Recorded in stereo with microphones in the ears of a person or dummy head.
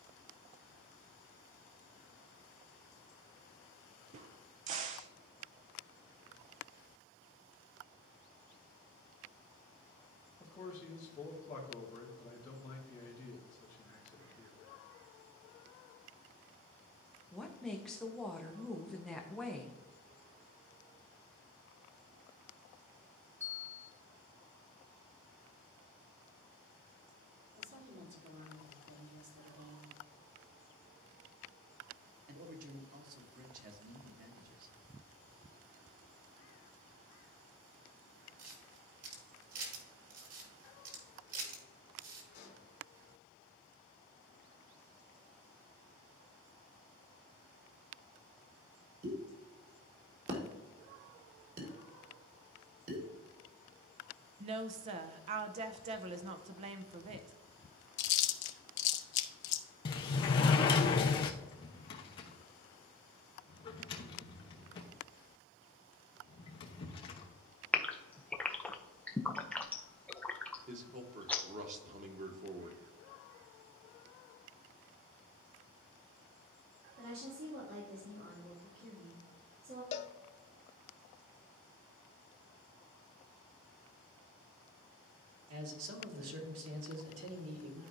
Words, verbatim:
Of course, he is full of pluck over it, but I don't like the idea of such an accident here. What makes the water move in that way? It's like he wants to go around with a dangerous little game. And what we're doing also, bridge has many advantages. No, sir, our deaf devil is not to blame for it. His helper thrust the hummingbird forward. But I shall see what light this new arm will procure me. So. As some of the circumstances attending the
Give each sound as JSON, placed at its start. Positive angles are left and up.
{"t": 4.1, "sound": "a crack", "side_deg": -45, "distance_m": 0.5}
{"t": 10.4, "sound": "a man speaking", "side_deg": 15, "distance_m": 1.7}
{"t": 17.3, "sound": "a woman speaking", "side_deg": 0, "distance_m": 0.9}
{"t": 23.4, "sound": "a bell", "side_deg": 10, "distance_m": 3.5}
{"t": 27.6, "sound": "a woman speaking", "side_deg": -45, "distance_m": 3.0}
{"t": 32.3, "sound": "a man speaking", "side_deg": -55, "distance_m": 1.3}
{"t": 38.4, "sound": "a camera shutter", "side_deg": -50, "distance_m": 1.9}
{"t": 42.3, "sound": "a pop", "side_deg": 65, "distance_m": 2.5}
{"t": 49.0, "sound": "a pop", "side_deg": -55, "distance_m": 1.7}
{"t": 54.4, "sound": "a woman speaking", "side_deg": -45, "distance_m": 0.7}
{"t": 58.0, "sound": "chewing", "side_deg": 60, "distance_m": 0.6}
{"t": 59.9, "sound": "a sliding door", "side_deg": 30, "distance_m": 0.6}
{"t": 61.4, "sound": "a drawer", "side_deg": 30, "distance_m": 0.9}
{"t": 67.7, "sound": "a gasp", "side_deg": 5, "distance_m": 0.7}
{"t": 70.7, "sound": "a man speaking", "side_deg": -40, "distance_m": 1.2}
{"t": 77.0, "sound": "a woman speaking", "side_deg": -85, "distance_m": 3.5}
{"t": 79.9, "sound": "a cowbell", "side_deg": 40, "distance_m": 0.6}
{"t": 85.5, "sound": "a man speaking", "side_deg": -85, "distance_m": 1.8}